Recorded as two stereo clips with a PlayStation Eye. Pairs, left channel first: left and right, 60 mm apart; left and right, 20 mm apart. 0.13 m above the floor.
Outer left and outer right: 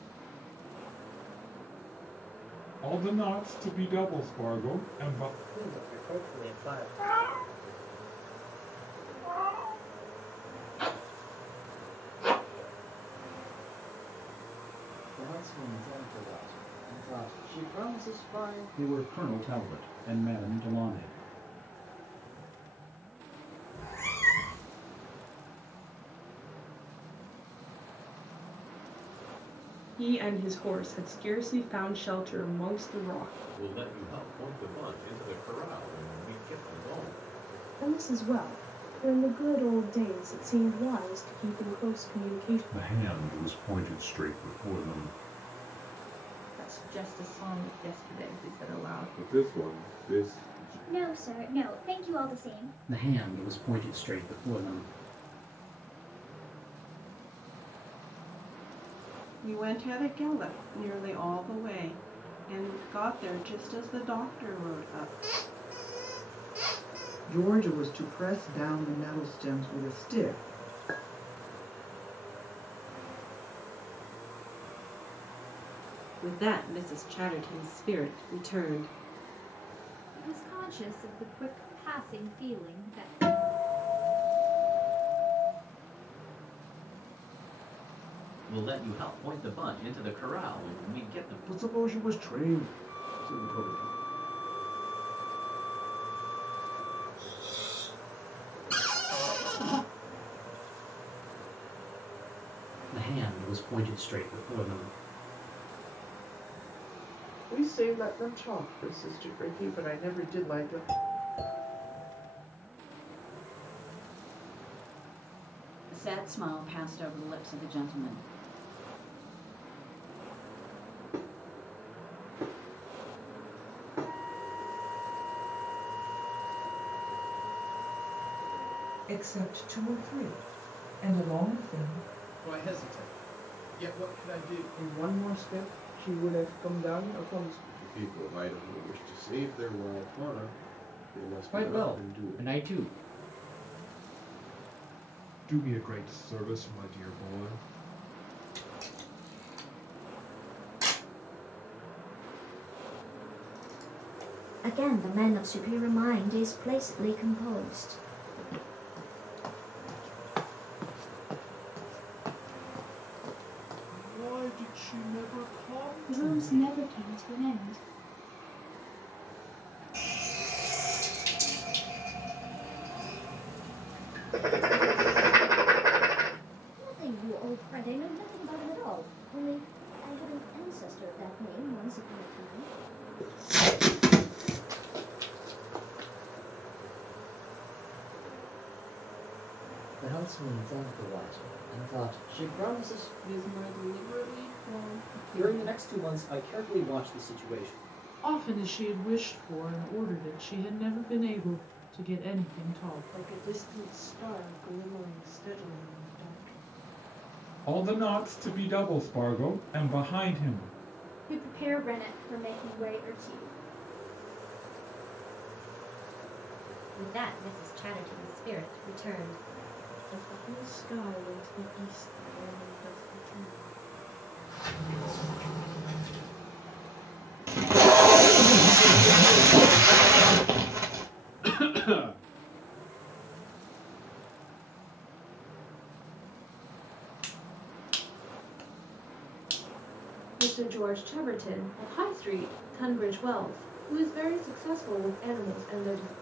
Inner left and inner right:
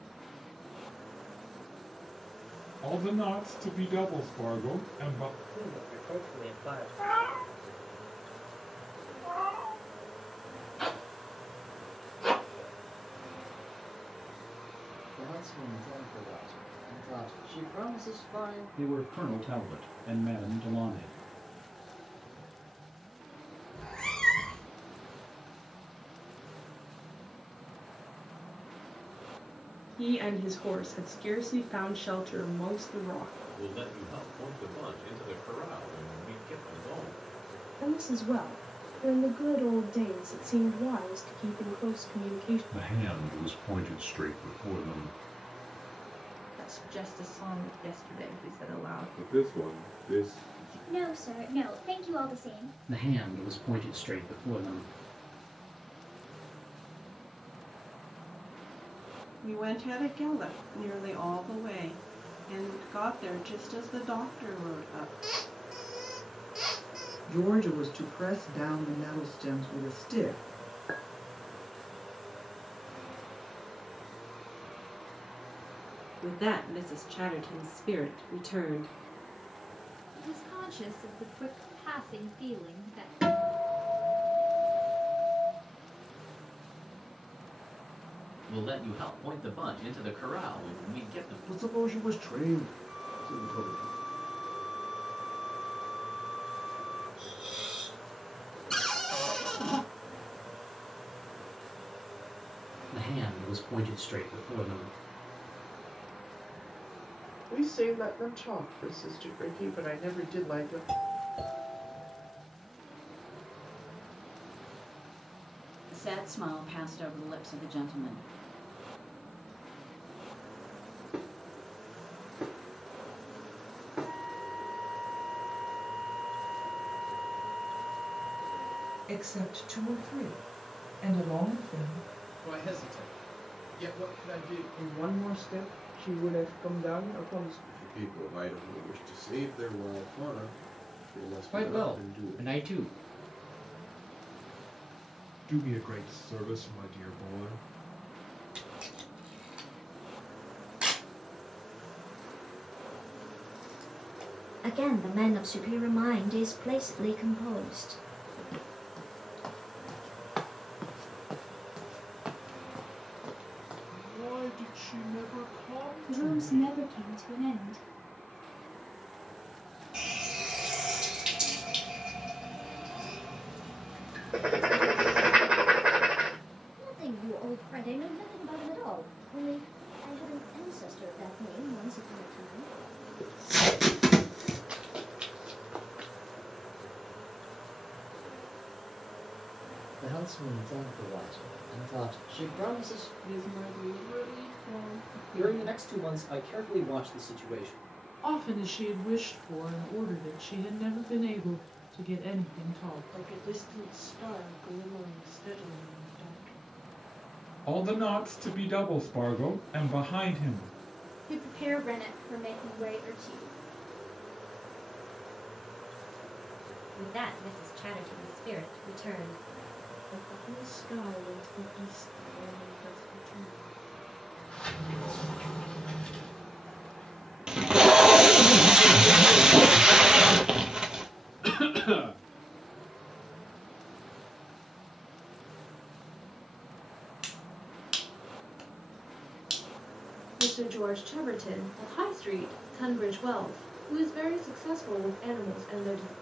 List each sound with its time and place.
2.8 s a man speaking: 15° left (ahead or behind), 2.5 m
5.4 s a man speaking: 45° right (ahead or behind), 2.5 m
7.0 s a cat meowing: 45° left (ahead or behind), 0.6 m
9.2 s a cat meowing: 70° right (ahead or behind), 1.6 m
10.8 s a zipper: 10° left (ahead or behind), 1.5 m
15.2 s a man speaking: 40° right (ahead or behind), 2 m
18.8 s a man speaking: 50° right (ahead or behind), 3 m
23.8 s a cat meowing: 45° left (ahead or behind), 0.6 m
30.0 s a woman speaking: 10° left (ahead or behind), 1.7 m
33.5 s a man speaking: 50° right (ahead or behind), 2.5 m
37.8 s a woman speaking: 55° right (ahead or behind), 2 m
42.7 s a man speaking: 60° right (ahead or behind), 2 m
46.6 s a woman speaking: 35° right (ahead or behind), 1.4 m
49.2 s a man speaking: 30° right (ahead or behind), 1.6 m
50.9 s a woman speaking: 30° right (ahead or behind), 1.3 m
52.9 s a man speaking: 45° right (ahead or behind), 2 m
59.4 s a woman speaking: 20° right (ahead or behind), 1.1 m
65.2 s a squeak: 25° right (ahead or behind), 1.2 m
67.3 s a woman speaking: 20° left (ahead or behind), 1.2 m
70.9 s a clink: 10° left (ahead or behind), 0.7 m
76.2 s a woman speaking: centre (ahead or behind), 1.8 m
80.2 s a woman speaking: 30° right (ahead or behind), 1.9 m
83.2 s a guitar: 35° right (ahead or behind), 1.3 m
88.5 s a man speaking: 30° right (ahead or behind), 1.5 m
91.5 s a man speaking: 10° right (ahead or behind), 1.0 m
92.9 s a flute: 45° right (ahead or behind), 3 m
97.2 s a hiss: 60° right (ahead or behind), 2.0 m
98.7 s a cupboard door: 25° left (ahead or behind), 1.3 m
102.9 s a man speaking: 15° right (ahead or behind), 1.4 m
107.5 s a woman speaking: 40° left (ahead or behind), 1.4 m
110.9 s a doorbell: 40° right (ahead or behind), 3 m
115.9 s a woman speaking: 20° right (ahead or behind), 1.0 m
121.1 s dishes clattering: 50° right (ahead or behind), 1.3 m
124.0 s a flute: 65° right (ahead or behind), 1.6 m
129.1 s a woman speaking: 35° right (ahead or behind), 2.5 m
132.4 s a man speaking: 20° left (ahead or behind), 1.8 m
134.8 s a woman speaking: 50° right (ahead or behind), 1.8 m
137.7 s a man speaking: 25° right (ahead or behind), 1.8 m
141.5 s a man speaking: 50° right (ahead or behind), 2.5 m
145.5 s a man speaking: 10° right (ahead or behind), 2 m
148.6 s a camera shutter: 70° right (ahead or behind), 1.9 m
154.6 s a woman speaking: 50° right (ahead or behind), 2.5 m
158.5 s footsteps: 30° left (ahead or behind), 2.0 m; by 163.8 s 85° right, 1.4 m
163.9 s a man speaking: 10° right (ahead or behind), 1.6 m
166.1 s a woman speaking: 10° left (ahead or behind), 1.1 m
169.9 s a running tap: 50° right (ahead or behind), 2 m
174.3 s writing: 70° right (ahead or behind), 1.3 m
176.8 s a woman speaking: 50° right (ahead or behind), 2.5 m
183.2 s tape being pulled: 10° right (ahead or behind), 1.0 m
184.7 s running footsteps: 65° right (ahead or behind), 1.8 m; by 186.1 s 80° right, 1.0 m
190.0 s a man speaking: 35° right (ahead or behind), 2 m
193.2 s a woman speaking: centre (ahead or behind), 1.5 m
195.4 s a man speaking: 30° right (ahead or behind), 2 m
198.2 s a woman speaking: 10° left (ahead or behind), 1.1 m
203.1 s a woman speaking: 50° right (ahead or behind), 2.5 m
207.7 s a man speaking: 40° left (ahead or behind), 1.6 m
211.3 s a woman speaking: 45° right (ahead or behind), 2.5 m
217.0 s a woman speaking: 20° right (ahead or behind), 2 m
220.1 s a woman speaking: 20° left (ahead or behind), 1.9 m
224.4 s a sliding door: 75° left (ahead or behind), 1.0 m
227.5 s tape being pulled: 50° right (ahead or behind), 0.7 m
231.4 s a cough: 20° left (ahead or behind), 1.2 m
237.2 s a finger snap: 30° right (ahead or behind), 0.9 m
240.4 s a woman speaking: 35° right (ahead or behind), 1.3 m